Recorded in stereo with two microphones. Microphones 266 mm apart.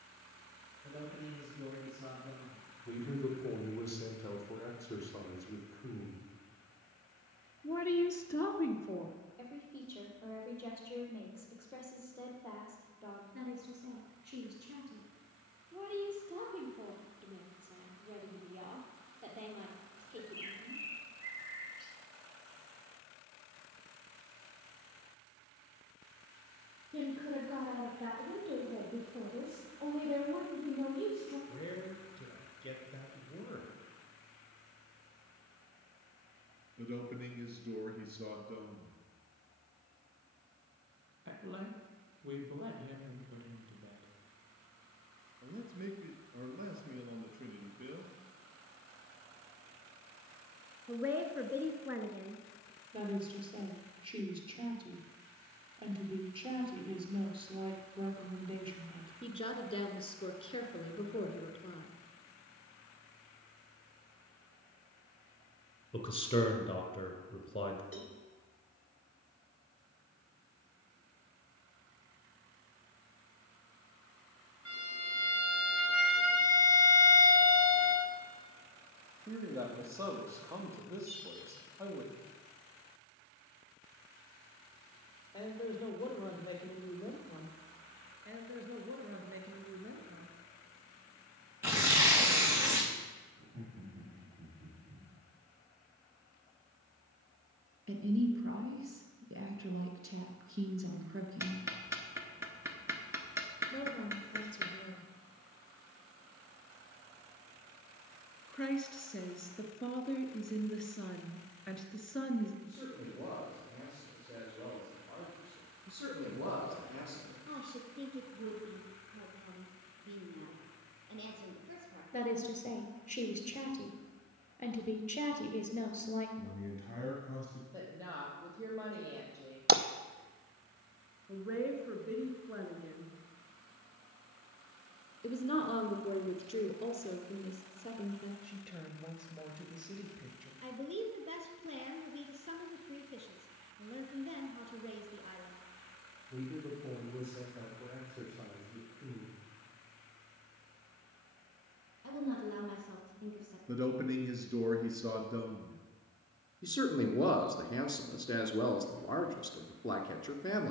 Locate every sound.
0.8 s a man speaking: 25° right (ahead or behind), 6.5 m; by 2.6 s 20° right (ahead or behind), 7.5 m
2.9 s a man speaking: 10° left (ahead or behind), 3 m
7.6 s a woman speaking: 10° left (ahead or behind), 1.2 m
9.4 s a woman speaking: 10° left (ahead or behind), 3.5 m
13.3 s a woman speaking: 40° right (ahead or behind), 2 m
15.7 s a woman speaking: 30° right (ahead or behind), 2.5 m
20.2 s a bird: 35° left (ahead or behind), 2.5 m
26.9 s a woman speaking: 20° right (ahead or behind), 3 m
31.5 s a man speaking: 20° left (ahead or behind), 2.0 m
36.8 s a man speaking: 35° right (ahead or behind), 1.7 m
41.2 s a woman speaking: 45° right (ahead or behind), 2.5 m
45.4 s a man speaking: 35° right (ahead or behind), 1.5 m
50.9 s a woman speaking: 10° right (ahead or behind), 1.1 m
52.9 s a woman speaking: 20° right (ahead or behind), 2 m
59.2 s a woman speaking: 20° left (ahead or behind), 1.1 m
65.9 s a man speaking: 20° left (ahead or behind), 1.4 m
67.9 s a cowbell: 50° right (ahead or behind), 1.4 m
74.7 s a violin: 85° right, 3 m
79.3 s a man speaking: 10° right (ahead or behind), 3 m
81.1 s a bell: 25° left (ahead or behind), 3 m
85.3 s a man speaking: 15° left (ahead or behind), 2 m
88.2 s a man speaking: 50° right (ahead or behind), 2 m
91.6 s tearing paper: 10° right (ahead or behind), 2 m
93.4 s laughter: 45° right (ahead or behind), 5 m
97.9 s a woman speaking: 50° right (ahead or behind), 2.0 m
101.4 s ticking: 10° right (ahead or behind), 1.1 m
103.7 s a woman speaking: 20° left (ahead or behind), 1.1 m
108.5 s a woman speaking: centre (ahead or behind), 1.3 m
112.6 s a man speaking: 30° right (ahead or behind), 5 m
115.9 s a man speaking: 70° right (ahead or behind), 4 m
117.5 s a woman speaking: 45° right (ahead or behind), 2.5 m
122.1 s a woman speaking: 25° left (ahead or behind), 1.5 m
126.4 s a man speaking: 30° left (ahead or behind), 2 m
127.7 s a woman speaking: 10° right (ahead or behind), 3 m
129.7 s a splash: 35° right (ahead or behind), 0.7 m
131.3 s a woman speaking: 5° right (ahead or behind), 1.7 m
135.2 s a woman speaking: 20° left (ahead or behind), 1.1 m
138.4 s a woman speaking: 5° right (ahead or behind), 1.9 m
140.6 s a woman speaking: 25° right (ahead or behind), 1.2 m
146.3 s a man speaking: 15° right (ahead or behind), 6.5 m
152.0 s a woman speaking: 65° right (ahead or behind), 2.5 m
153.7 s a man speaking: 15° right (ahead or behind), 1.2 m
156.6 s a man speaking: 15° left (ahead or behind), 1.2 m